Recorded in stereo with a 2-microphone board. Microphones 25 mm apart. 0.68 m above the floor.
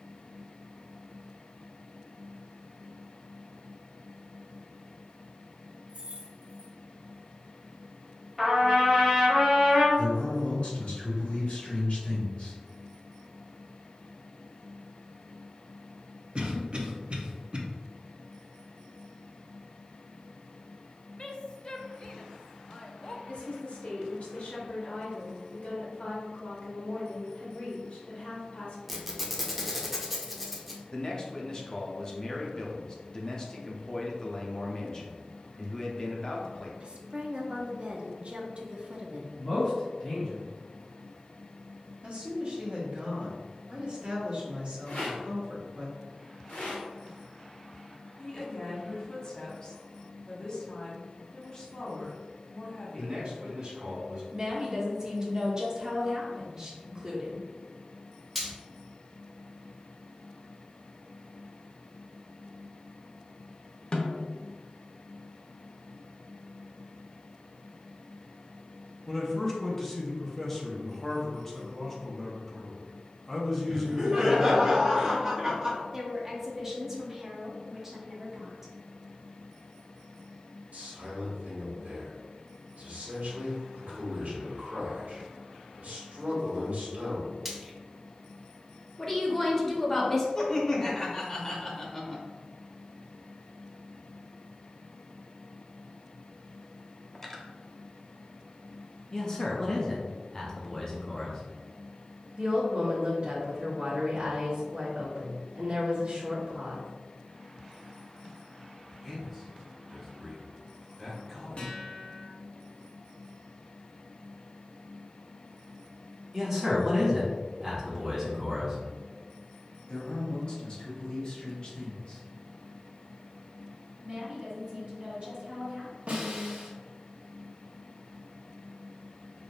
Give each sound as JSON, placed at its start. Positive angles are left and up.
{"t": 5.9, "sound": "keys jangling", "side_deg": -75, "distance_m": 1.6}
{"t": 8.4, "sound": "a trumpet", "side_deg": -10, "distance_m": 1.6}
{"t": 10.0, "sound": "a man speaking", "side_deg": 50, "distance_m": 1.9}
{"t": 16.4, "sound": "a cough", "side_deg": -45, "distance_m": 0.7}
{"t": 21.2, "sound": "a woman speaking", "side_deg": 30, "distance_m": 0.5}
{"t": 23.3, "sound": "a woman speaking", "side_deg": 60, "distance_m": 1.1}
{"t": 28.9, "sound": "a squeak", "side_deg": 0, "distance_m": 0.8}
{"t": 30.9, "sound": "a man speaking", "side_deg": 30, "distance_m": 0.7}
{"t": 36.8, "sound": "a woman speaking", "side_deg": -45, "distance_m": 0.7}
{"t": 39.4, "sound": "a man speaking", "side_deg": 25, "distance_m": 1.6}
{"t": 42.0, "sound": "a woman speaking", "side_deg": -55, "distance_m": 1.4}
{"t": 44.9, "sound": "a rattle", "side_deg": 70, "distance_m": 1.4}
{"t": 48.2, "sound": "a woman speaking", "side_deg": 35, "distance_m": 1.1}
{"t": 53.0, "sound": "a man speaking", "side_deg": -40, "distance_m": 1.4}
{"t": 54.3, "sound": "a woman speaking", "side_deg": -30, "distance_m": 1.1}
{"t": 58.4, "sound": "frying", "side_deg": -5, "distance_m": 1.2}
{"t": 63.9, "sound": "a snare drum", "side_deg": 35, "distance_m": 0.6}
{"t": 69.1, "sound": "a man speaking", "side_deg": 10, "distance_m": 0.9}
{"t": 73.7, "sound": "laughter", "side_deg": -30, "distance_m": 0.9}
{"t": 75.9, "sound": "a woman speaking", "side_deg": -20, "distance_m": 1.0}
{"t": 80.7, "sound": "a man speaking", "side_deg": -65, "distance_m": 1.6}
{"t": 87.5, "sound": "frying", "side_deg": -5, "distance_m": 0.7}
{"t": 89.0, "sound": "a woman speaking", "side_deg": 5, "distance_m": 1.0}
{"t": 90.3, "sound": "laughter", "side_deg": 25, "distance_m": 1.0}
{"t": 97.2, "sound": "cutlery clinking", "side_deg": 20, "distance_m": 0.6}
{"t": 99.1, "sound": "a man speaking", "side_deg": 20, "distance_m": 0.5}
{"t": 102.4, "sound": "a woman speaking", "side_deg": -40, "distance_m": 1.1}
{"t": 109.0, "sound": "a man speaking", "side_deg": 0, "distance_m": 1.7}
{"t": 111.6, "sound": "a guitar", "side_deg": 45, "distance_m": 1.1}
{"t": 116.3, "sound": "a man speaking", "side_deg": -20, "distance_m": 1.5}
{"t": 119.9, "sound": "a man speaking", "side_deg": 35, "distance_m": 1.2}
{"t": 124.0, "sound": "a woman speaking", "side_deg": -50, "distance_m": 1.7}
{"t": 126.1, "sound": "a snare drum", "side_deg": -60, "distance_m": 1.2}